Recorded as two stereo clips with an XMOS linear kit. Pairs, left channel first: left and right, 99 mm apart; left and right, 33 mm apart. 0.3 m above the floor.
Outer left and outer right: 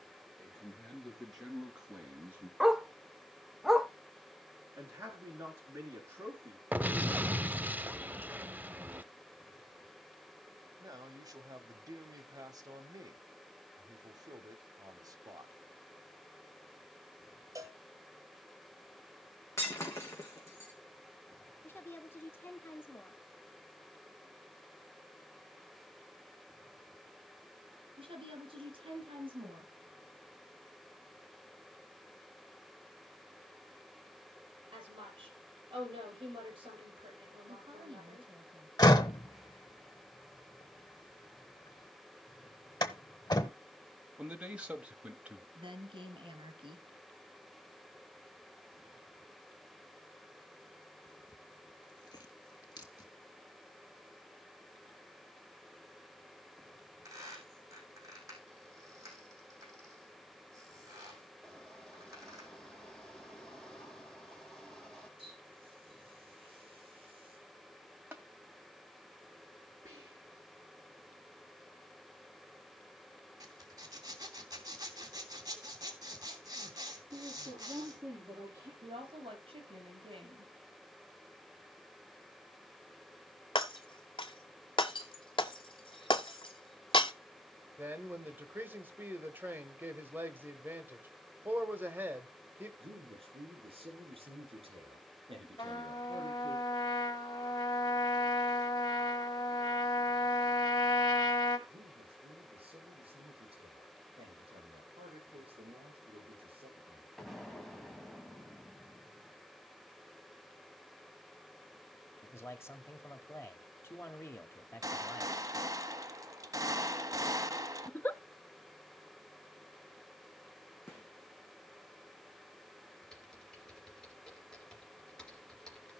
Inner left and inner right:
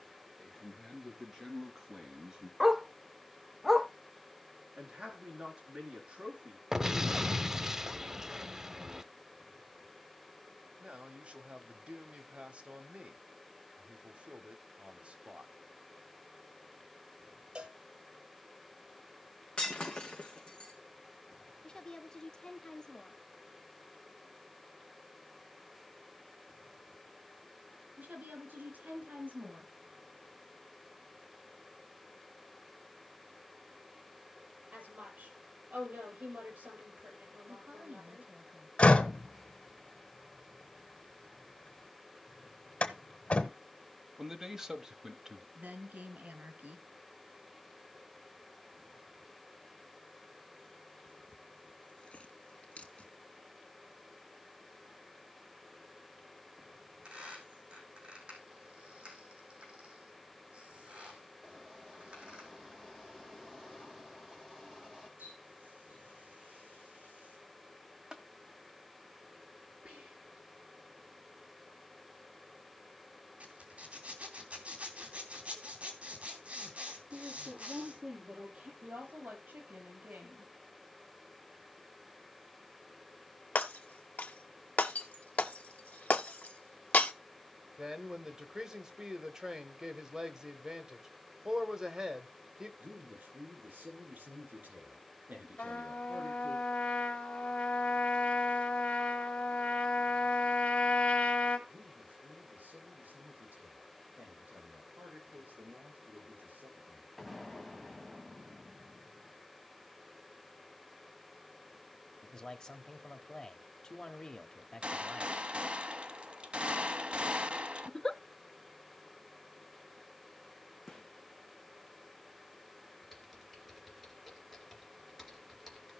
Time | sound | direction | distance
0.4 | a man speaking | 10° left (ahead or behind) | 5 m
2.6 | a dog barking | 5° right (ahead or behind) | 0.6 m
4.8 | a man speaking | 25° right (ahead or behind) | 4 m
6.7 | an explosion | 15° right (ahead or behind) | 0.6 m
10.8 | a man speaking | 40° right (ahead or behind) | 1.2 m
17.6 | a cowbell | 35° right (ahead or behind) | 1.3 m
19.6 | breaking glass | 30° left (ahead or behind) | 3 m
21.6 | a woman speaking | 20° left (ahead or behind) | 1.0 m
28.0 | a woman speaking | 65° right (ahead or behind) | 3 m
34.7 | a woman speaking | 55° right (ahead or behind) | 6.5 m
37.5 | a woman speaking | 55° right (ahead or behind) | 2.5 m
38.8 | a door slam | 40° left (ahead or behind) | 1.3 m
44.2 | a man speaking | 10° right (ahead or behind) | 1.4 m
45.5 | a woman speaking | 55° right (ahead or behind) | 2.5 m
51.1 | tearing paper | 45° left (ahead or behind) | 1.5 m
57.0 | a squeak | 35° right (ahead or behind) | 5 m
61.4 | a squeak | centre (ahead or behind) | 5 m
65.2 | a running tap | 60° right (ahead or behind) | 10 m
68.1 | tapping | 20° right (ahead or behind) | 2.0 m
69.8 | whispering | 30° right (ahead or behind) | 4.5 m
73.4 | a zipper | 40° right (ahead or behind) | 2.5 m
77.1 | a woman speaking | 25° right (ahead or behind) | 6.5 m
78.8 | a woman speaking | 60° right (ahead or behind) | 5.5 m
83.5 | breaking glass | 60° left (ahead or behind) | 0.7 m
87.8 | a man speaking | 20° right (ahead or behind) | 1.3 m
92.8 | a man speaking | 70° right (ahead or behind) | 6.5 m
95.6 | a trumpet | 45° left (ahead or behind) | 2 m
101.7 | a man speaking | 70° right (ahead or behind) | 10 m
107.2 | an explosion | 5° left (ahead or behind) | 1.7 m
112.2 | a man speaking | 25° left (ahead or behind) | 1.2 m
114.8 | a gunshot | 35° right (ahead or behind) | 0.8 m
117.9 | a giggle | 20° left (ahead or behind) | 0.6 m
120.9 | a gunshot | 25° left (ahead or behind) | 3 m
123.0 | typing on a keyboard | 10° left (ahead or behind) | 2 m